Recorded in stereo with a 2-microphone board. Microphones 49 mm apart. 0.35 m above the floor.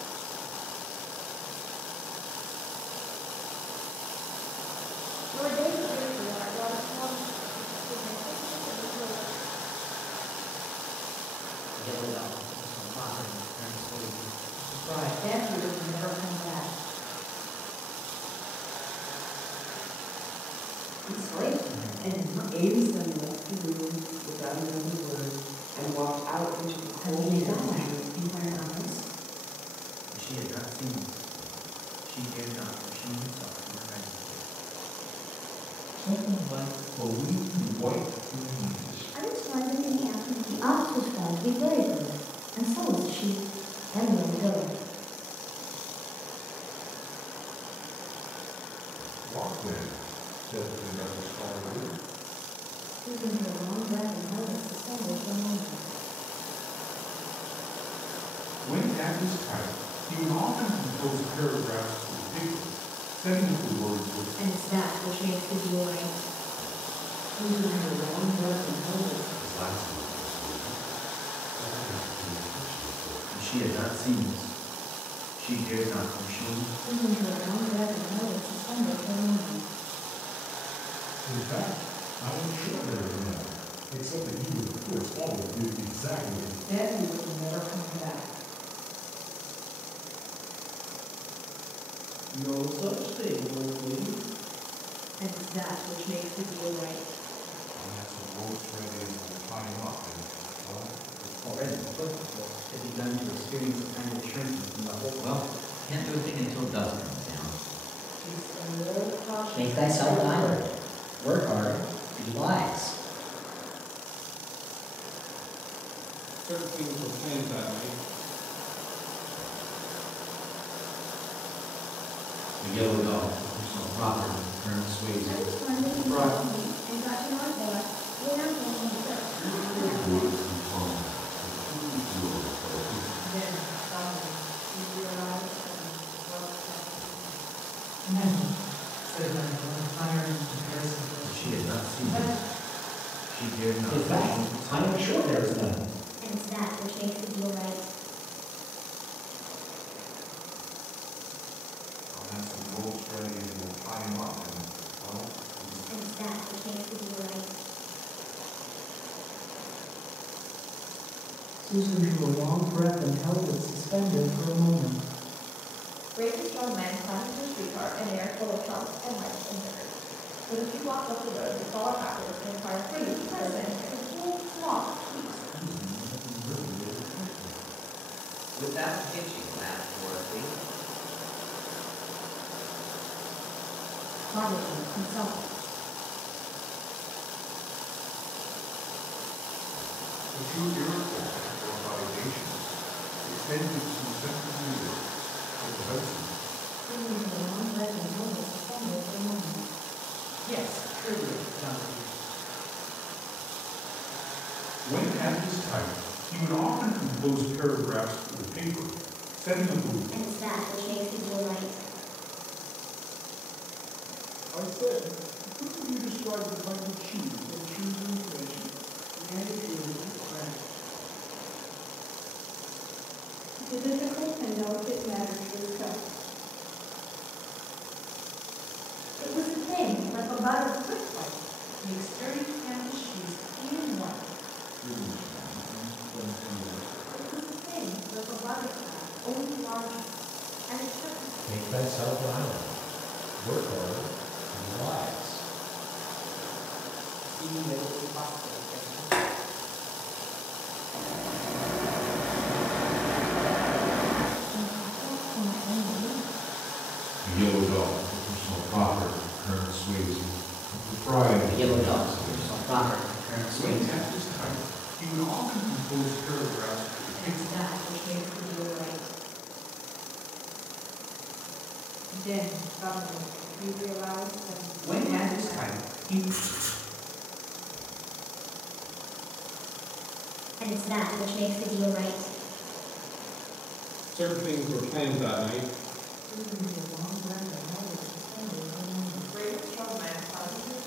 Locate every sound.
5.3 s a woman speaking: 15° right (ahead or behind), 1.3 m; by 9.5 s 30° left (ahead or behind), 1.9 m
11.7 s a man speaking: 25° left (ahead or behind), 1.2 m
15.2 s a woman speaking: 25° left (ahead or behind), 1.0 m
21.1 s a man speaking: 5° right (ahead or behind), 1.2 m
22.5 s a woman speaking: 20° left (ahead or behind), 0.9 m
27.0 s a woman speaking: 40° left (ahead or behind), 1.2 m
30.1 s a man speaking: 20° left (ahead or behind), 0.9 m
36.0 s a man speaking: 40° right (ahead or behind), 1.7 m
39.1 s a woman speaking: 10° left (ahead or behind), 0.9 m
40.5 s a woman speaking: centre (ahead or behind), 0.8 m
49.2 s a man speaking: 35° right (ahead or behind), 1.9 m
53.0 s a woman speaking: 20° right (ahead or behind), 1.0 m
58.6 s a man speaking: 45° left (ahead or behind), 1.8 m
64.4 s a woman speaking: 40° left (ahead or behind), 1.9 m
67.3 s a woman speaking: 25° right (ahead or behind), 1.4 m
69.4 s a man speaking: 30° left (ahead or behind), 1.6 m
73.3 s a man speaking: centre (ahead or behind), 0.9 m
76.8 s a woman speaking: 20° left (ahead or behind), 0.9 m
81.3 s a man speaking: 55° left (ahead or behind), 1.9 m
86.7 s a woman speaking: 35° left (ahead or behind), 1.6 m
92.3 s a woman speaking: 20° left (ahead or behind), 1.7 m
95.2 s a woman speaking: 40° right (ahead or behind), 1.5 m
97.8 s a man speaking: centre (ahead or behind), 1.1 m
101.4 s a man speaking: 35° left (ahead or behind), 1.8 m
105.2 s a man speaking: centre (ahead or behind), 0.8 m
108.2 s a woman speaking: 40° left (ahead or behind), 1.1 m
109.5 s a man speaking: 5° left (ahead or behind), 0.9 m
116.4 s a man speaking: 5° right (ahead or behind), 0.8 m
122.6 s a man speaking: 25° right (ahead or behind), 1.6 m
125.3 s a woman speaking: 15° left (ahead or behind), 0.9 m
129.4 s a man speaking: 35° left (ahead or behind), 1.9 m
133.2 s a woman speaking: 15° right (ahead or behind), 1.2 m
138.1 s a woman speaking: 10° right (ahead or behind), 1.8 m
141.2 s a man speaking: 15° left (ahead or behind), 1.0 m
143.9 s a man speaking: 5° left (ahead or behind), 1.5 m
146.2 s a woman speaking: 30° left (ahead or behind), 1.6 m
152.1 s a man speaking: 5° left (ahead or behind), 1.5 m
155.9 s a woman speaking: 15° left (ahead or behind), 1.0 m
161.6 s a woman speaking: centre (ahead or behind), 2.0 m
166.2 s a woman speaking: 25° left (ahead or behind), 1.0 m
172.9 s a woman speaking: 20° right (ahead or behind), 0.9 m
175.5 s a man speaking: 40° right (ahead or behind), 1.9 m
178.6 s a man speaking: 10° left (ahead or behind), 1.6 m
184.3 s a woman speaking: 30° right (ahead or behind), 1.7 m
190.3 s a man speaking: centre (ahead or behind), 1.3 m
196.8 s a woman speaking: 40° left (ahead or behind), 1.8 m
200.4 s a man speaking: 10° left (ahead or behind), 1.1 m
204.8 s a man speaking: 20° right (ahead or behind), 1.4 m
210.1 s a woman speaking: 15° right (ahead or behind), 1.5 m
214.5 s a man speaking: 20° right (ahead or behind), 0.9 m
219.2 s a woman speaking: 5° left (ahead or behind), 2.0 m
223.6 s a woman speaking: 20° right (ahead or behind), 1.8 m
229.2 s a woman speaking: 35° left (ahead or behind), 1.9 m
230.8 s a woman speaking: 5° right (ahead or behind), 1.7 m
234.8 s a man speaking: 45° left (ahead or behind), 1.3 m
237.1 s a woman speaking: 10° right (ahead or behind), 1.1 m
241.5 s a man speaking: 5° right (ahead or behind), 1.4 m
247.2 s a man speaking: 15° right (ahead or behind), 1.5 m
249.1 s boiling: 20° left (ahead or behind), 0.8 m
254.5 s a woman speaking: 45° left (ahead or behind), 1.4 m
257.2 s a man speaking: 30° left (ahead or behind), 1.9 m
261.5 s a man speaking: 30° right (ahead or behind), 1.0 m
263.5 s a man speaking: 20° left (ahead or behind), 1.5 m
267.2 s a woman speaking: 15° left (ahead or behind), 1.4 m
272.1 s a woman speaking: 20° right (ahead or behind), 1.2 m
274.8 s a man speaking: 20° right (ahead or behind), 1.5 m
276.3 s writing: 70° right (ahead or behind), 0.8 m
280.6 s a woman speaking: 20° left (ahead or behind), 0.9 m
284.1 s a man speaking: 10° left (ahead or behind), 0.8 m
286.2 s a woman speaking: 5° right (ahead or behind), 1.5 m
289.3 s a woman speaking: 5° right (ahead or behind), 1.8 m